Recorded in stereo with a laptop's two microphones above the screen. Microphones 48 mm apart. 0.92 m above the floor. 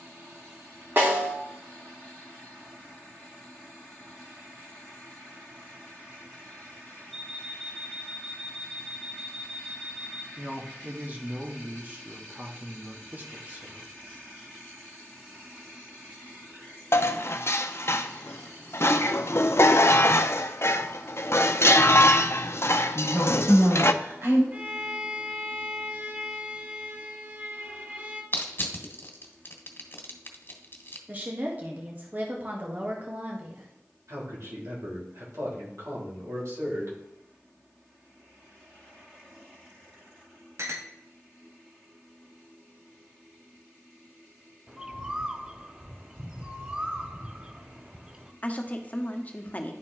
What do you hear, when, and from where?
1.0 s a snare drum: 45° right (ahead or behind), 3 m
7.1 s an alarm clock: centre (ahead or behind), 2 m
10.4 s a man speaking: 35° right (ahead or behind), 1.6 m
16.9 s dishes clattering: 55° left (ahead or behind), 0.5 m
22.9 s a woman speaking: 70° right (ahead or behind), 4 m
24.5 s a violin: 35° right (ahead or behind), 1.3 m
28.3 s crushing: 45° left (ahead or behind), 1.4 m
31.1 s a woman speaking: 35° right (ahead or behind), 1.4 m
34.1 s a man speaking: 85° right, 3.5 m
40.6 s a clink: 65° right (ahead or behind), 0.7 m
44.7 s a bird: 20° right (ahead or behind), 0.5 m
48.4 s a woman speaking: 30° left (ahead or behind), 1.3 m